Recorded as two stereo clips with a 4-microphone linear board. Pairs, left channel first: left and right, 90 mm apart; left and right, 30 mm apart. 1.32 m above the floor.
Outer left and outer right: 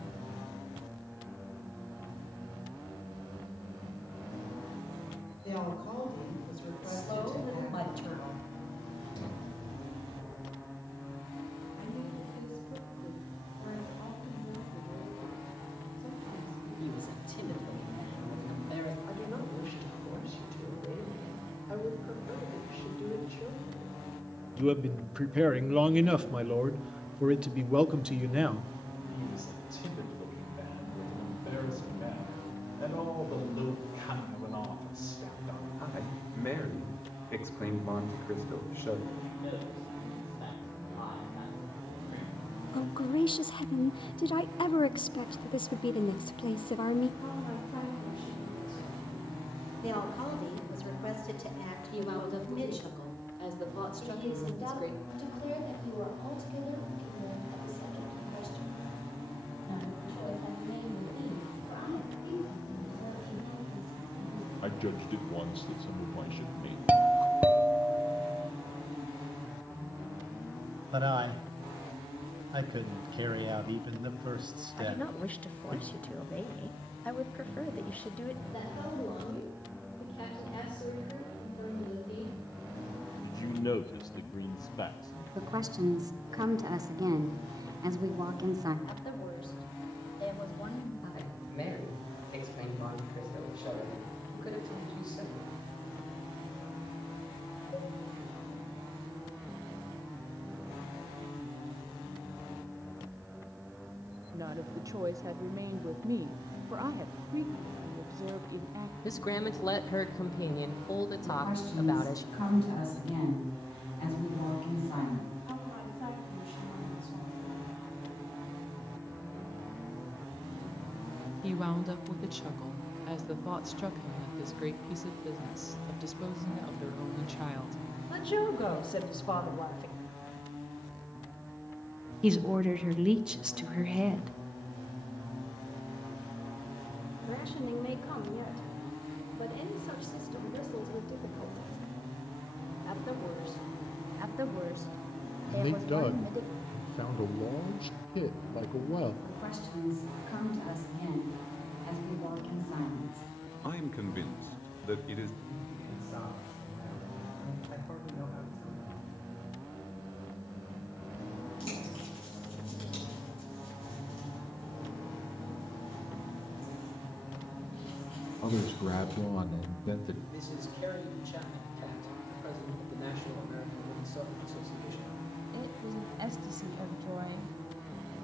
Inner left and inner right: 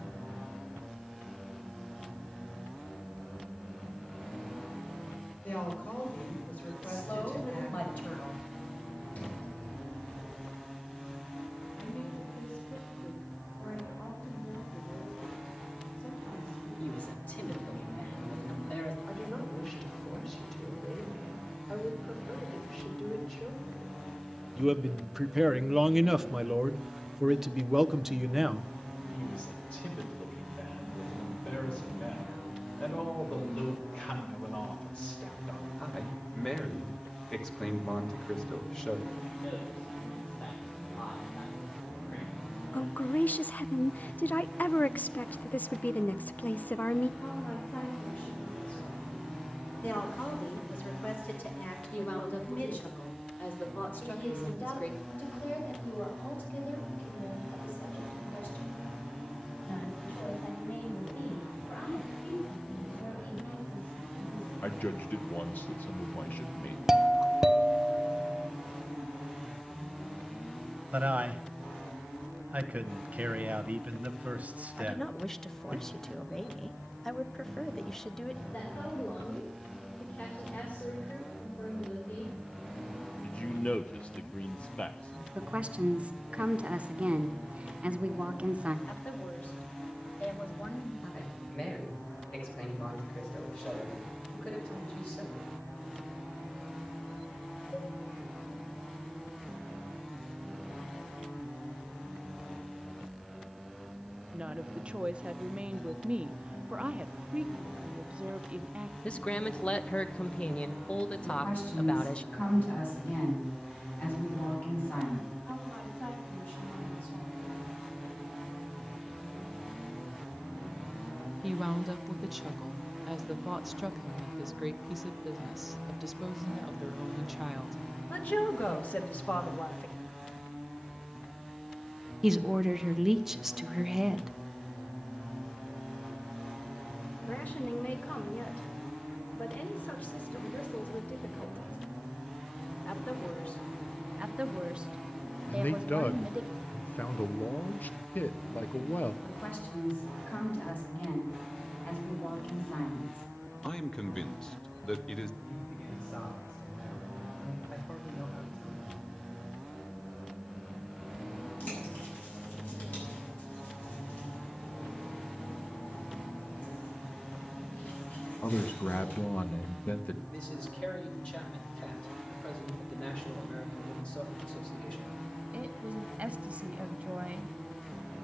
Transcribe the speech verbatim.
They all called me because requested Slow to little act. Mud turtle. I made a Facebook group where I often read the word. Sometimes he was a timid little man with an embarrassed. I do not wish to force you to obey me. I would prefer that you should do it cheerfully. You have been preparing long enough, my lord, for it to be welcome to you now. He was a timid little man with an embarrassed manner, and all the low cunning of an office stamped on him. Hi, Mary, exclaimed Monte Cristo, shuddering. Oh, gracious heaven, did I ever expect that this would be the next place of our meeting? Oh, my friend, they all called me was requested to act you out of Mitchell. As the thought struck him, he declared that you are altogether ignorant of the subject in question. And I'm sure that name would be Brown. I judged at once that some of my shipmates. But I, I couldn't carry out even the first step. I do not wish to force you to obey me. I would prefer that you should do it. That how long the captain asked the recruit, referring to the thief? Did you notice the green specks? The questions come to us again as we walk inside. At the worst, there was one. Hi, Mary, exclaimed Monte Cristo, shuddering. Who could have tempted you so? None of the choice had remained with me, for I had frequently observed in act. Miss Grammont let her companion hold a talk about it. Come to us again as we walk in silence. How would I felt in your surroundings already? He wound up with a chuckle as the thought struck him that this great piece of business of disposing of their only child. Let Jill go, said his father, laughing. He's ordered her leeches to her head. Rationing may come yet, but any such system bristles with difficulties. At the worst, at the worst, there was one medic. Found a large pit like a well. The questions come to us again as we walk in silence. I am convinced that it is. Weeping and sobs around. I, I hardly know how to tell you. Others grabbed on and bent the. Missus Carrie Chapman Catt, the president of the National American Women's Suffrage Association. It was an ecstasy of joy.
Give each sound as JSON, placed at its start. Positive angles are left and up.
{"t": 5.4, "sound": "a woman speaking", "side_deg": 65, "distance_m": 5.0}
{"t": 6.8, "sound": "a woman speaking", "side_deg": 70, "distance_m": 5.5}
{"t": 9.2, "sound": "a sliding door", "side_deg": 60, "distance_m": 4.5}
{"t": 11.8, "sound": "a woman speaking", "side_deg": 75, "distance_m": 3.0}
{"t": 16.8, "sound": "a man speaking", "side_deg": 65, "distance_m": 3.0}
{"t": 19.0, "sound": "a woman speaking", "side_deg": 20, "distance_m": 4.5}
{"t": 24.6, "sound": "a man speaking", "side_deg": -10, "distance_m": 0.7}
{"t": 29.1, "sound": "a man speaking", "side_deg": 45, "distance_m": 4.5}
{"t": 35.8, "sound": "a man speaking", "side_deg": 25, "distance_m": 2.0}
{"t": 39.1, "sound": "a man speaking", "side_deg": 65, "distance_m": 3.0}
{"t": 42.7, "sound": "a woman speaking", "side_deg": 65, "distance_m": 0.6}
{"t": 47.2, "sound": "a woman speaking", "side_deg": 60, "distance_m": 3.5}
{"t": 49.8, "sound": "a woman speaking", "side_deg": 85, "distance_m": 3.5}
{"t": 51.9, "sound": "a woman speaking", "side_deg": 75, "distance_m": 3.5}
{"t": 54.0, "sound": "a woman speaking", "side_deg": 75, "distance_m": 6.0}
{"t": 59.6, "sound": "a woman speaking", "side_deg": 70, "distance_m": 10.0}
{"t": 64.6, "sound": "a man speaking", "side_deg": 80, "distance_m": 1.1}
{"t": 66.9, "sound": "a doorbell", "side_deg": -15, "distance_m": 0.6}
{"t": 70.9, "sound": "a man speaking", "side_deg": -55, "distance_m": 1.2}
{"t": 74.8, "sound": "a woman speaking", "side_deg": 15, "distance_m": 0.9}
{"t": 78.5, "sound": "a woman speaking", "side_deg": 65, "distance_m": 4.0}
{"t": 83.2, "sound": "a man speaking", "side_deg": 45, "distance_m": 0.6}
{"t": 85.3, "sound": "a woman speaking", "side_deg": -40, "distance_m": 1.3}
{"t": 88.8, "sound": "a woman speaking", "side_deg": 65, "distance_m": 2.5}
{"t": 91.0, "sound": "a man speaking", "side_deg": 50, "distance_m": 6.5}
{"t": 97.7, "sound": "a cowbell", "side_deg": 75, "distance_m": 3.5}
{"t": 104.3, "sound": "a woman speaking", "side_deg": -40, "distance_m": 0.6}
{"t": 109.0, "sound": "a man speaking", "side_deg": 40, "distance_m": 1.0}
{"t": 111.2, "sound": "a woman speaking", "side_deg": 90, "distance_m": 9.0}
{"t": 115.5, "sound": "a woman speaking", "side_deg": 80, "distance_m": 9.5}
{"t": 121.4, "sound": "a woman speaking", "side_deg": 0, "distance_m": 0.9}
{"t": 128.1, "sound": "a woman speaking", "side_deg": 60, "distance_m": 1.9}
{"t": 132.2, "sound": "a woman speaking", "side_deg": -10, "distance_m": 1.0}
{"t": 137.2, "sound": "a woman speaking", "side_deg": 65, "distance_m": 2.0}
{"t": 142.8, "sound": "a woman speaking", "side_deg": 50, "distance_m": 2.5}
{"t": 144.2, "sound": "a woman speaking", "side_deg": -30, "distance_m": 1.3}
{"t": 145.5, "sound": "a man speaking", "side_deg": 70, "distance_m": 0.5}
{"t": 149.2, "sound": "a woman speaking", "side_deg": 85, "distance_m": 5.5}
{"t": 153.6, "sound": "a man speaking", "side_deg": 25, "distance_m": 0.8}
{"t": 155.4, "sound": "a man speaking", "side_deg": 35, "distance_m": 2.5}
{"t": 161.6, "sound": "a bird", "side_deg": 85, "distance_m": 8.5}
{"t": 168.4, "sound": "a man speaking", "side_deg": 55, "distance_m": 1.1}
{"t": 170.3, "sound": "a man speaking", "side_deg": 40, "distance_m": 4.0}
{"t": 175.5, "sound": "a woman speaking", "side_deg": -50, "distance_m": 1.1}